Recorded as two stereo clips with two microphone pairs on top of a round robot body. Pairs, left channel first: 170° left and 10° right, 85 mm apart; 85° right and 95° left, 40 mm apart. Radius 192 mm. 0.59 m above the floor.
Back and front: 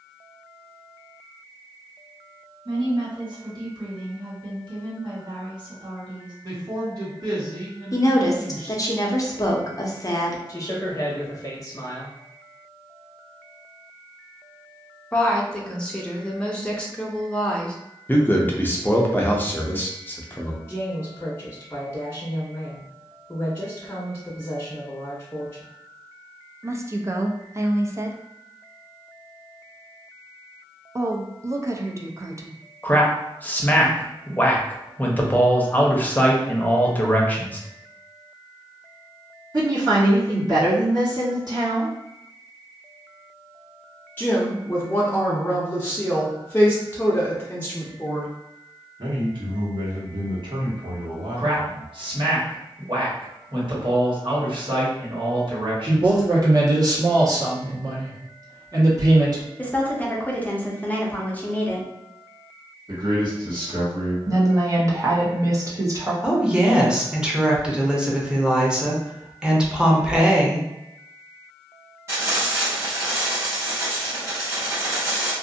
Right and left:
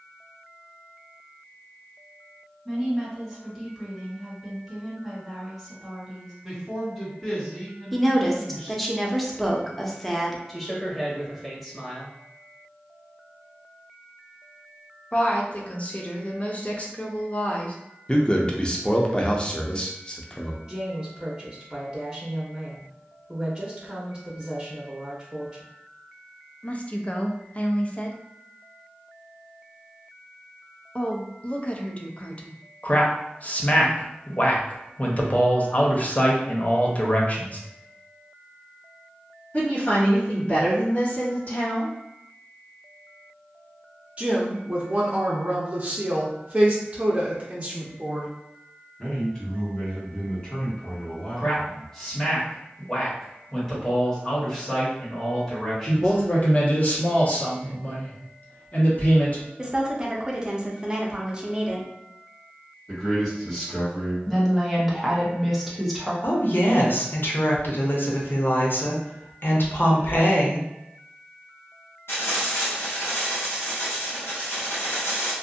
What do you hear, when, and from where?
2.6 s a woman speaking: 10° left, 1.6 m
6.4 s a man speaking: 10° left, 1.5 m
7.9 s a woman speaking: 175° right, 0.8 m
10.5 s a man speaking: straight behind, 1.2 m
15.1 s a woman speaking: 115° right, 0.8 m
18.1 s a man speaking: 135° right, 0.7 m
20.7 s a woman speaking: 135° left, 1.1 m
26.6 s a woman speaking: 40° right, 0.6 m
30.9 s a woman speaking: 35° right, 0.6 m
32.8 s a man speaking: 120° right, 0.9 m
39.5 s a woman speaking: 30° right, 1.9 m
44.2 s a woman speaking: 110° left, 0.8 m
49.0 s a man speaking: 15° right, 1.6 m
51.4 s a man speaking: 5° right, 1.6 m
55.9 s a man speaking: 40° right, 1.3 m
59.6 s a woman speaking: 115° left, 0.9 m
62.9 s a man speaking: straight ahead, 1.7 m
64.3 s a woman speaking: 10° left, 1.1 m
66.2 s a woman speaking: 85° right, 0.9 m
72.1 s frying: 70° right, 0.8 m